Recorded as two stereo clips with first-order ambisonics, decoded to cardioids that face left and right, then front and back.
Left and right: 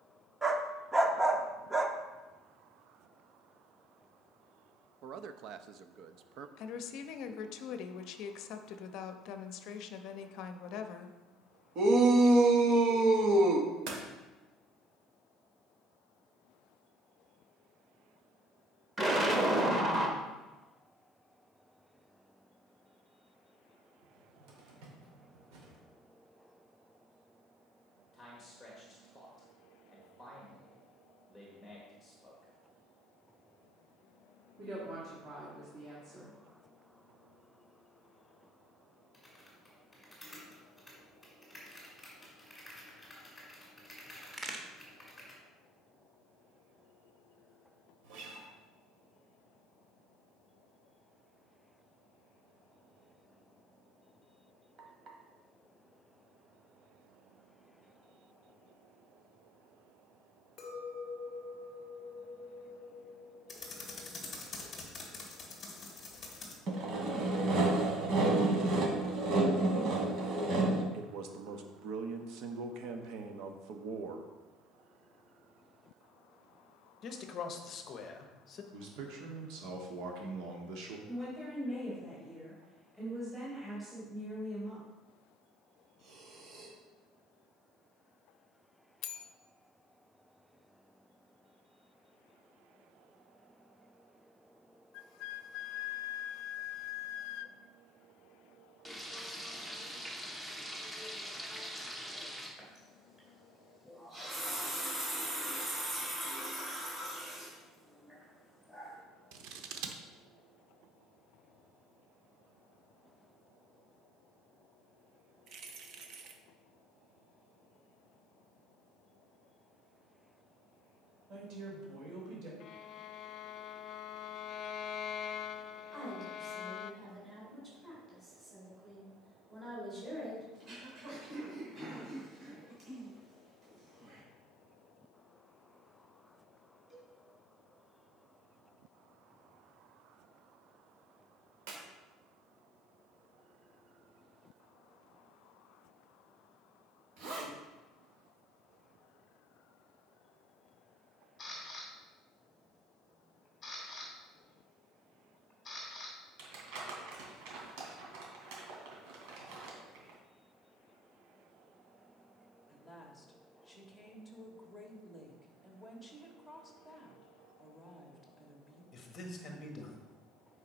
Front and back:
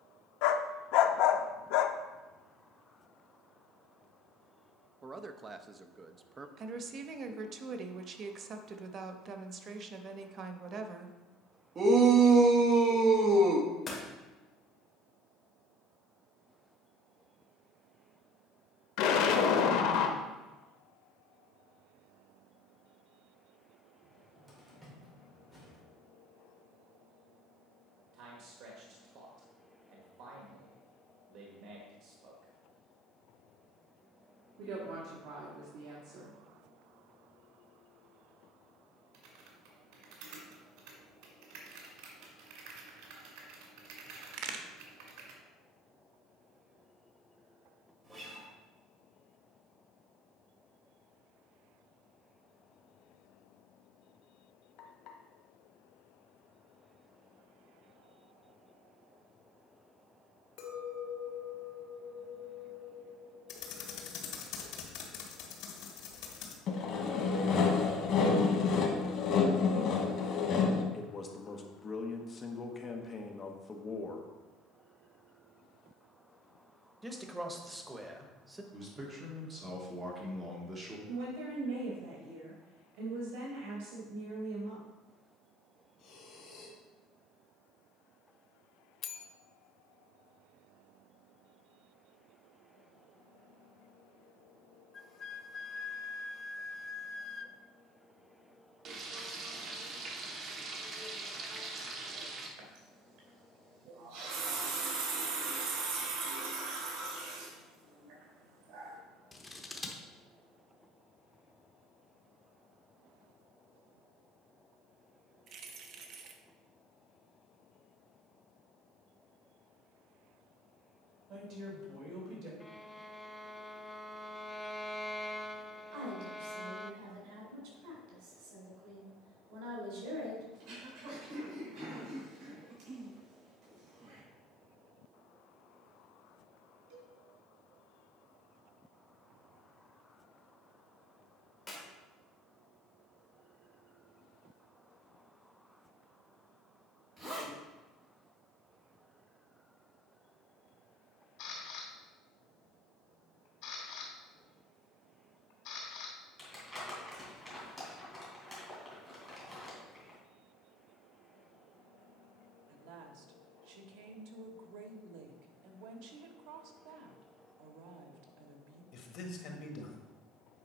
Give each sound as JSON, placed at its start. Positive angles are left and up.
{"t": 0.4, "sound": "a dog barking", "azimuth_deg": -10, "distance_m": 0.6}
{"t": 5.0, "sound": "a man speaking", "azimuth_deg": -110, "distance_m": 0.5}
{"t": 6.6, "sound": "a woman speaking", "azimuth_deg": 125, "distance_m": 0.7}
{"t": 11.8, "sound": "a shout", "azimuth_deg": -120, "distance_m": 1.4}
{"t": 13.9, "sound": "a door slam", "azimuth_deg": -70, "distance_m": 1.9}
{"t": 19.0, "sound": "an explosion", "azimuth_deg": -15, "distance_m": 1.2}
{"t": 24.0, "sound": "a cupboard door", "azimuth_deg": -100, "distance_m": 2.5}
{"t": 28.1, "sound": "a man speaking", "azimuth_deg": 180, "distance_m": 1.4}
{"t": 34.6, "sound": "a woman speaking", "azimuth_deg": -150, "distance_m": 1.9}
{"t": 39.1, "sound": "typing on a keyboard", "azimuth_deg": 175, "distance_m": 2.0}
{"t": 44.3, "sound": "a crack", "azimuth_deg": -165, "distance_m": 1.0}
{"t": 48.0, "sound": "a guitar", "azimuth_deg": -105, "distance_m": 1.8}
{"t": 54.8, "sound": "frying", "azimuth_deg": -40, "distance_m": 1.3}
{"t": 60.6, "sound": "a clink", "azimuth_deg": 30, "distance_m": 2.0}
{"t": 63.5, "sound": "typing on a keyboard", "azimuth_deg": 20, "distance_m": 1.9}
{"t": 66.7, "sound": "sawing", "azimuth_deg": -45, "distance_m": 1.4}
{"t": 70.9, "sound": "a man speaking", "azimuth_deg": -65, "distance_m": 1.0}
{"t": 77.0, "sound": "a man speaking", "azimuth_deg": 105, "distance_m": 0.9}
{"t": 78.7, "sound": "a man speaking", "azimuth_deg": -110, "distance_m": 1.5}
{"t": 81.1, "sound": "a woman speaking", "azimuth_deg": 180, "distance_m": 3.5}
{"t": 86.0, "sound": "breathing", "azimuth_deg": -40, "distance_m": 3.5}
{"t": 89.0, "sound": "a bell", "azimuth_deg": 55, "distance_m": 0.6}
{"t": 94.9, "sound": "a flute", "azimuth_deg": 60, "distance_m": 0.5}
{"t": 98.8, "sound": "frying", "azimuth_deg": -170, "distance_m": 1.1}
{"t": 102.6, "sound": "a running tap", "azimuth_deg": -165, "distance_m": 2.5}
{"t": 109.3, "sound": "scissors", "azimuth_deg": -80, "distance_m": 0.9}
{"t": 115.5, "sound": "keys jangling", "azimuth_deg": -135, "distance_m": 0.8}
{"t": 121.3, "sound": "a woman speaking", "azimuth_deg": -130, "distance_m": 4.0}
{"t": 122.6, "sound": "a violin", "azimuth_deg": 80, "distance_m": 0.5}
{"t": 125.9, "sound": "a woman speaking", "azimuth_deg": -170, "distance_m": 4.0}
{"t": 130.5, "sound": "throat clearing", "azimuth_deg": -145, "distance_m": 3.5}
{"t": 136.9, "sound": "a cowbell", "azimuth_deg": -175, "distance_m": 3.0}
{"t": 141.7, "sound": "a clap", "azimuth_deg": -80, "distance_m": 2.0}
{"t": 147.2, "sound": "a zipper", "azimuth_deg": -105, "distance_m": 3.0}
{"t": 151.4, "sound": "a camera shutter", "azimuth_deg": 15, "distance_m": 2.5}
{"t": 156.4, "sound": "crumpling", "azimuth_deg": -95, "distance_m": 2.5}
{"t": 162.7, "sound": "a woman speaking", "azimuth_deg": 180, "distance_m": 1.4}
{"t": 168.9, "sound": "a man speaking", "azimuth_deg": 25, "distance_m": 1.5}